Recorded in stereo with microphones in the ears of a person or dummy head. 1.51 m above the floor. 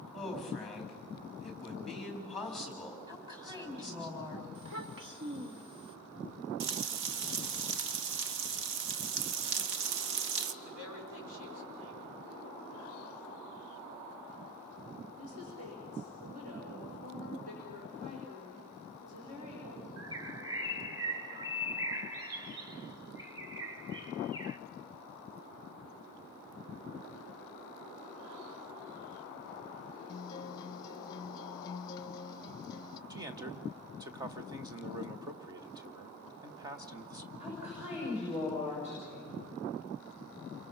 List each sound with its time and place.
0.1 s a man speaking: centre (ahead or behind), 4 m
3.1 s a woman speaking: 20° right (ahead or behind), 5 m
4.5 s a child speaking: 55° right (ahead or behind), 1.3 m
6.6 s frying: 65° right (ahead or behind), 1.0 m
10.6 s a woman speaking: 85° right, 5.5 m
15.2 s a woman speaking: 50° right (ahead or behind), 3.5 m
20.0 s a bird: 15° right (ahead or behind), 0.9 m
30.1 s a guitar: 25° left (ahead or behind), 0.7 m
33.1 s a man speaking: 20° right (ahead or behind), 0.6 m
37.4 s a woman speaking: 10° right (ahead or behind), 7 m